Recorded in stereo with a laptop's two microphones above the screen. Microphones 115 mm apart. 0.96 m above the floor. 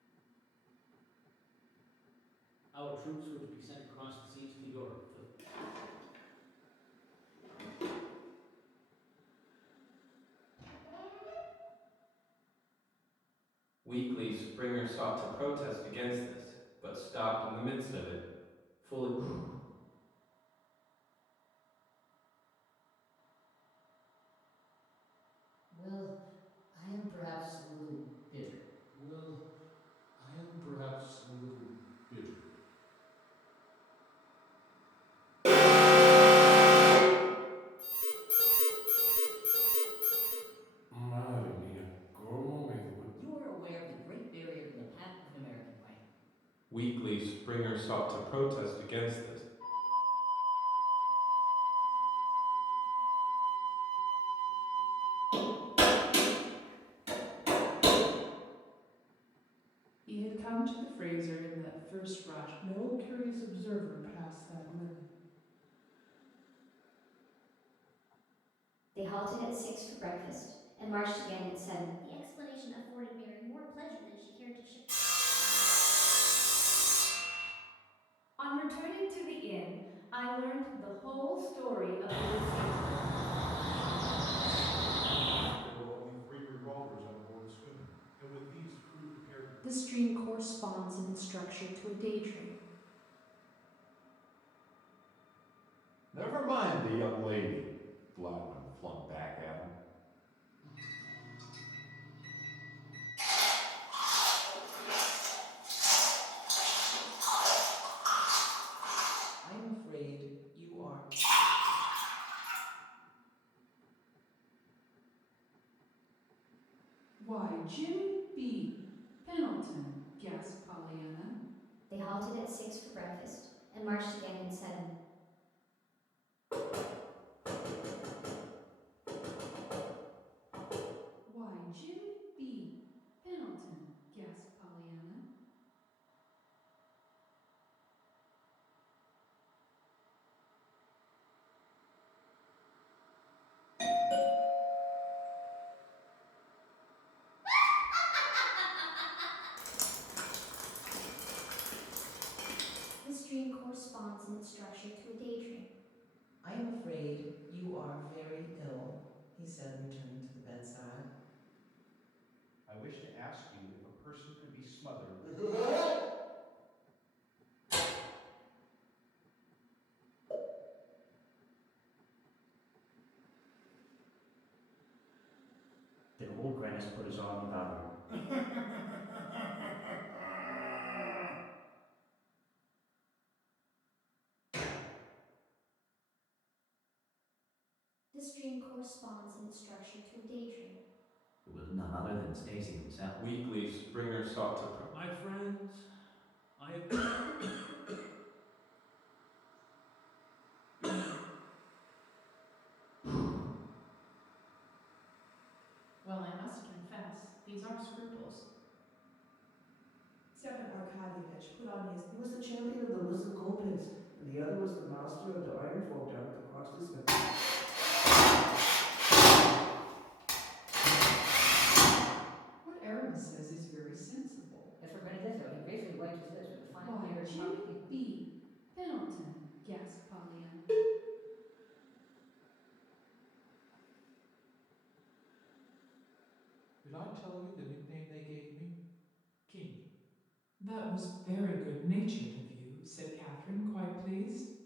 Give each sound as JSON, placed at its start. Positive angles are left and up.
{"t": 2.7, "sound": "a man speaking", "side_deg": 35, "distance_m": 0.8}
{"t": 5.4, "sound": "a drawer", "side_deg": 70, "distance_m": 0.5}
{"t": 10.6, "sound": "a squeak", "side_deg": -40, "distance_m": 2.0}
{"t": 13.8, "sound": "a man speaking", "side_deg": -30, "distance_m": 1.8}
{"t": 19.2, "sound": "breathing", "side_deg": 30, "distance_m": 1.4}
{"t": 25.7, "sound": "a man speaking", "side_deg": 35, "distance_m": 1.1}
{"t": 28.9, "sound": "a man speaking", "side_deg": -25, "distance_m": 0.8}
{"t": 35.5, "sound": "an alarm", "side_deg": -75, "distance_m": 0.7}
{"t": 37.8, "sound": "an alarm", "side_deg": 15, "distance_m": 1.4}
{"t": 40.9, "sound": "a cough", "side_deg": 20, "distance_m": 0.6}
{"t": 43.2, "sound": "a man speaking", "side_deg": 30, "distance_m": 0.6}
{"t": 46.7, "sound": "a man speaking", "side_deg": 45, "distance_m": 0.6}
{"t": 49.6, "sound": "a flute", "side_deg": 30, "distance_m": 1.0}
{"t": 55.3, "sound": "hammering", "side_deg": -60, "distance_m": 1.9}
{"t": 60.1, "sound": "a woman speaking", "side_deg": 10, "distance_m": 1.0}
{"t": 62.6, "sound": "a woman speaking", "side_deg": 20, "distance_m": 0.6}
{"t": 69.0, "sound": "a woman speaking", "side_deg": -55, "distance_m": 1.3}
{"t": 72.0, "sound": "a woman speaking", "side_deg": 15, "distance_m": 0.7}
{"t": 74.9, "sound": "sawing", "side_deg": -85, "distance_m": 1.6}
{"t": 78.4, "sound": "a woman speaking", "side_deg": 20, "distance_m": 1.4}
{"t": 82.1, "sound": "a bird", "side_deg": 30, "distance_m": 1.7}
{"t": 85.6, "sound": "a man speaking", "side_deg": 20, "distance_m": 1.5}
{"t": 89.6, "sound": "a woman speaking", "side_deg": -20, "distance_m": 0.7}
{"t": 96.1, "sound": "a man speaking", "side_deg": -35, "distance_m": 0.5}
{"t": 100.6, "sound": "a microwave", "side_deg": 45, "distance_m": 1.1}
{"t": 103.2, "sound": "chewing", "side_deg": -75, "distance_m": 1.6}
{"t": 109.4, "sound": "a woman speaking", "side_deg": 40, "distance_m": 0.6}
{"t": 111.1, "sound": "a splash", "side_deg": -40, "distance_m": 1.7}
{"t": 117.2, "sound": "a woman speaking", "side_deg": -65, "distance_m": 1.9}
{"t": 121.9, "sound": "a woman speaking", "side_deg": -30, "distance_m": 0.9}
{"t": 126.5, "sound": "knocking", "side_deg": 15, "distance_m": 1.4}
{"t": 131.3, "sound": "a woman speaking", "side_deg": -75, "distance_m": 1.3}
{"t": 143.8, "sound": "a doorbell", "side_deg": -25, "distance_m": 0.9}
{"t": 147.4, "sound": "a giggle", "side_deg": 20, "distance_m": 1.1}
{"t": 149.6, "sound": "dripping", "side_deg": 25, "distance_m": 0.5}
{"t": 153.0, "sound": "a woman speaking", "side_deg": -55, "distance_m": 1.1}
{"t": 156.4, "sound": "a woman speaking", "side_deg": 25, "distance_m": 0.9}
{"t": 162.7, "sound": "a man speaking", "side_deg": -40, "distance_m": 1.9}
{"t": 165.2, "sound": "laughter", "side_deg": -20, "distance_m": 1.7}
{"t": 167.7, "sound": "tearing paper", "side_deg": -35, "distance_m": 1.8}
{"t": 170.3, "sound": "a pop", "side_deg": 20, "distance_m": 1.5}
{"t": 176.2, "sound": "a man speaking", "side_deg": -75, "distance_m": 1.8}
{"t": 178.1, "sound": "laughter", "side_deg": -65, "distance_m": 1.3}
{"t": 184.5, "sound": "a gunshot", "side_deg": 45, "distance_m": 0.9}
{"t": 188.1, "sound": "a woman speaking", "side_deg": -40, "distance_m": 1.6}
{"t": 191.5, "sound": "a man speaking", "side_deg": 5, "distance_m": 1.0}
{"t": 193.2, "sound": "a man speaking", "side_deg": -25, "distance_m": 0.7}
{"t": 194.9, "sound": "a man speaking", "side_deg": 10, "distance_m": 0.5}
{"t": 196.9, "sound": "a cough", "side_deg": 10, "distance_m": 0.9}
{"t": 203.0, "sound": "breathing", "side_deg": 60, "distance_m": 0.6}
{"t": 206.0, "sound": "a woman speaking", "side_deg": 20, "distance_m": 1.2}
{"t": 210.3, "sound": "a woman speaking", "side_deg": -80, "distance_m": 1.7}
{"t": 212.1, "sound": "a man speaking", "side_deg": -60, "distance_m": 1.6}
{"t": 217.1, "sound": "a drill", "side_deg": 35, "distance_m": 1.1}
{"t": 222.7, "sound": "a woman speaking", "side_deg": -60, "distance_m": 1.9}
{"t": 224.8, "sound": "a man speaking", "side_deg": -55, "distance_m": 1.0}
{"t": 226.8, "sound": "a woman speaking", "side_deg": -35, "distance_m": 0.5}
{"t": 230.7, "sound": "a cowbell", "side_deg": 15, "distance_m": 1.5}
{"t": 236.8, "sound": "a woman speaking", "side_deg": 20, "distance_m": 0.8}
{"t": 240.6, "sound": "a woman speaking", "side_deg": -5, "distance_m": 1.3}